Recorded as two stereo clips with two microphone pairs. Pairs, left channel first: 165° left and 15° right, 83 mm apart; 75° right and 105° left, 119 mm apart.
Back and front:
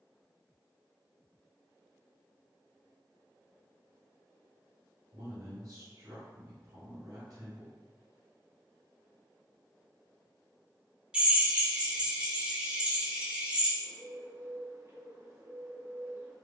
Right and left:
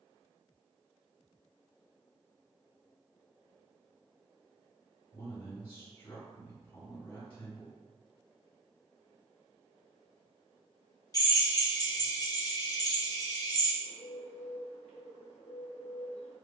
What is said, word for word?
One then struck me upon the right temple.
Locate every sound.
5.1 s a man speaking: 30° right, 2.0 m
11.1 s a drill: 80° right, 0.6 m
13.8 s a bird: 70° right, 0.6 m